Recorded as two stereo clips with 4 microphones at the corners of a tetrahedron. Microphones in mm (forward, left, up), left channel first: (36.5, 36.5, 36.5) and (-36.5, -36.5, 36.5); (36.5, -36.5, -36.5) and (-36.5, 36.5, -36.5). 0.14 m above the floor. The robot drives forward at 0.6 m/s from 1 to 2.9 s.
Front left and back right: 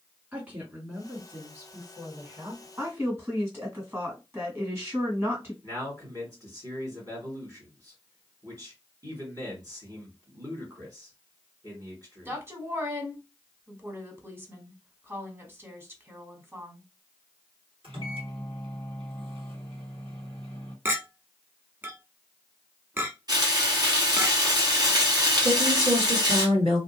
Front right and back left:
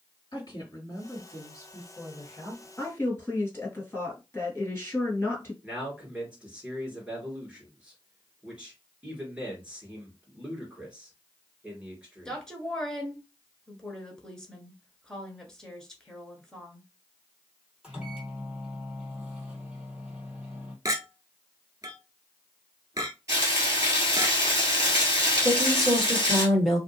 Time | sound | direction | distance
0.3 | a woman speaking | 65° right | 2.5 m
2.8 | a woman speaking | 85° right | 1.6 m
5.6 | a man speaking | 155° right | 1.7 m
12.2 | a woman speaking | 120° right | 1.1 m
17.8 | a microwave | 145° right | 2.5 m
20.9 | a clink | 165° left | 0.8 m
23.3 | frying | 175° right | 1.3 m
25.4 | a woman speaking | 135° right | 2 m